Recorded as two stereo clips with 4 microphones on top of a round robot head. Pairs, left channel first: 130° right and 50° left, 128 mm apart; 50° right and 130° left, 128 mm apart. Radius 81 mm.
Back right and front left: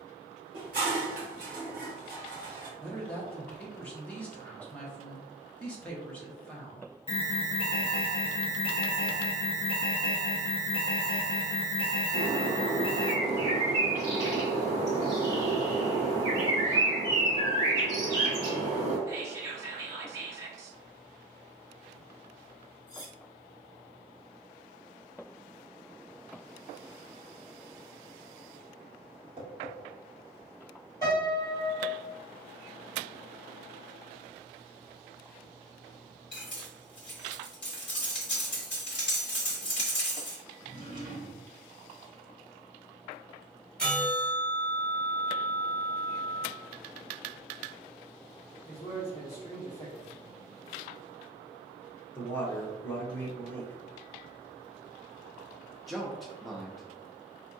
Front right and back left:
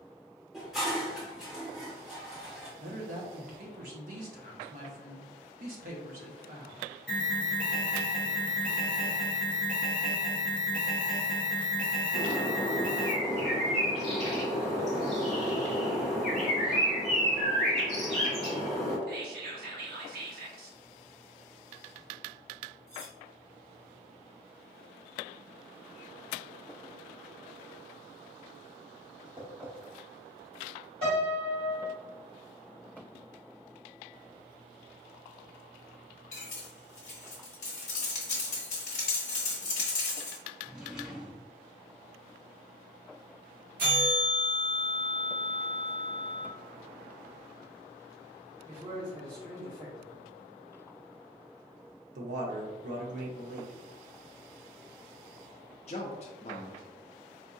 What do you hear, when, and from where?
0.5 s dishes clattering: 40° left, 0.9 m
2.8 s a woman speaking: 155° left, 1.0 m
7.1 s an alarm: 140° right, 0.6 m
12.1 s a bird: 35° left, 1.0 m
19.1 s whispering: 120° left, 0.9 m
22.9 s cutlery clinking: 155° right, 1.4 m
29.4 s tapping: 85° left, 1.0 m
31.0 s a piano: 170° left, 1.9 m
36.3 s cutlery clinking: 80° right, 1.0 m
40.6 s a drawer: 50° left, 0.7 m
43.8 s a bell: 150° left, 1.9 m
48.7 s a man speaking: straight behind, 1.3 m
52.1 s a man speaking: 155° left, 1.0 m
55.9 s a man speaking: 40° right, 0.5 m